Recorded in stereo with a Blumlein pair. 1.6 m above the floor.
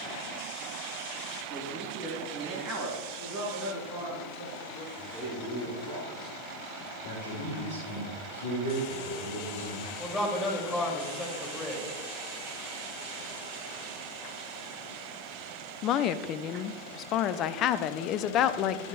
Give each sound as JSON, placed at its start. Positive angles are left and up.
{"t": 1.5, "sound": "a man speaking", "azimuth_deg": -35, "distance_m": 5.0}
{"t": 3.2, "sound": "a man speaking", "azimuth_deg": 35, "distance_m": 4.0}
{"t": 4.9, "sound": "a man speaking", "azimuth_deg": 10, "distance_m": 3.5}
{"t": 7.0, "sound": "a man speaking", "azimuth_deg": 55, "distance_m": 2.5}
{"t": 10.0, "sound": "a man speaking", "azimuth_deg": 15, "distance_m": 3.0}
{"t": 15.8, "sound": "a woman speaking", "azimuth_deg": 35, "distance_m": 0.5}